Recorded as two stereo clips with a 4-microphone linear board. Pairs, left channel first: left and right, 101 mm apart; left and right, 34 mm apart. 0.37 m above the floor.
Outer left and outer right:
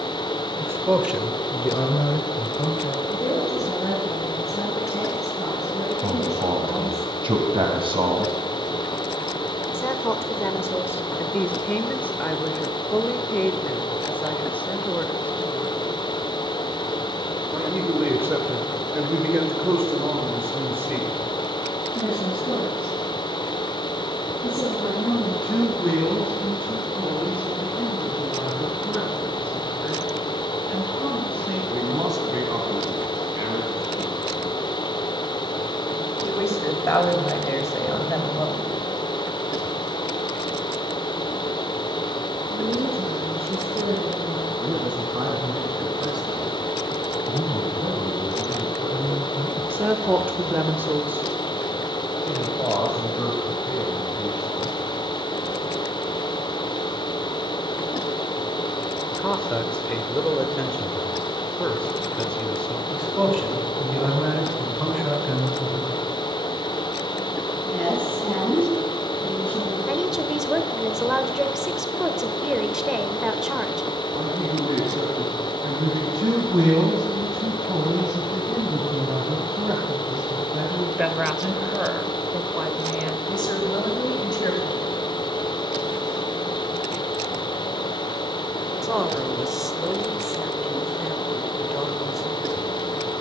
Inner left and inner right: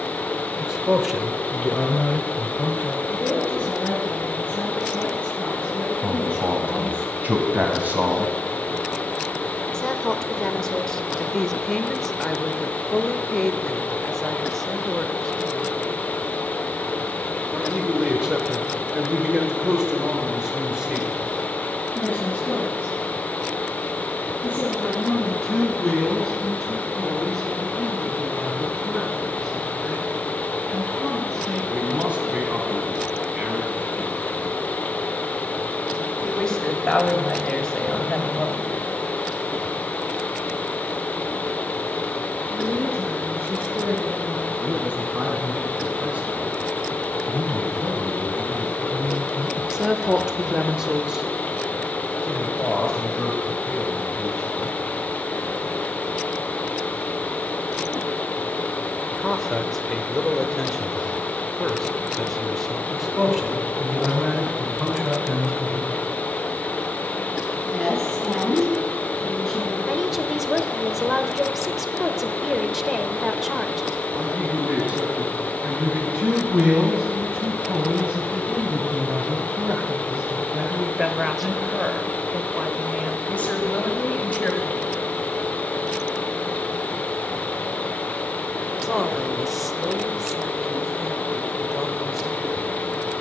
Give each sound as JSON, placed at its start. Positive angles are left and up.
{"t": 0.6, "sound": "a man speaking", "side_deg": -25, "distance_m": 1.7}
{"t": 3.1, "sound": "a woman speaking", "side_deg": 35, "distance_m": 6.5}
{"t": 6.0, "sound": "a man speaking", "side_deg": -60, "distance_m": 2.5}
{"t": 9.7, "sound": "a woman speaking", "side_deg": 25, "distance_m": 1.0}
{"t": 11.2, "sound": "a woman speaking", "side_deg": 15, "distance_m": 0.8}
{"t": 17.5, "sound": "a man speaking", "side_deg": -20, "distance_m": 1.6}
{"t": 21.9, "sound": "a woman speaking", "side_deg": 50, "distance_m": 6.0}
{"t": 25.4, "sound": "a man speaking", "side_deg": 15, "distance_m": 5.0}
{"t": 31.7, "sound": "a man speaking", "side_deg": -40, "distance_m": 2.5}
{"t": 36.2, "sound": "a woman speaking", "side_deg": 25, "distance_m": 2.0}
{"t": 42.5, "sound": "a woman speaking", "side_deg": -70, "distance_m": 4.5}
{"t": 44.6, "sound": "a man speaking", "side_deg": -45, "distance_m": 3.5}
{"t": 47.2, "sound": "a man speaking", "side_deg": -5, "distance_m": 7.5}
{"t": 49.7, "sound": "a woman speaking", "side_deg": -20, "distance_m": 0.8}
{"t": 52.2, "sound": "a man speaking", "side_deg": 20, "distance_m": 2.0}
{"t": 59.1, "sound": "a man speaking", "side_deg": 10, "distance_m": 0.9}
{"t": 62.9, "sound": "a man speaking", "side_deg": -10, "distance_m": 3.0}
{"t": 67.7, "sound": "a woman speaking", "side_deg": 15, "distance_m": 5.5}
{"t": 69.9, "sound": "a woman speaking", "side_deg": -5, "distance_m": 0.9}
{"t": 74.2, "sound": "a man speaking", "side_deg": -45, "distance_m": 2.5}
{"t": 76.1, "sound": "a man speaking", "side_deg": -40, "distance_m": 2.5}
{"t": 80.7, "sound": "a woman speaking", "side_deg": -5, "distance_m": 1.0}
{"t": 83.3, "sound": "a woman speaking", "side_deg": 45, "distance_m": 2.5}
{"t": 88.8, "sound": "a woman speaking", "side_deg": -5, "distance_m": 1.0}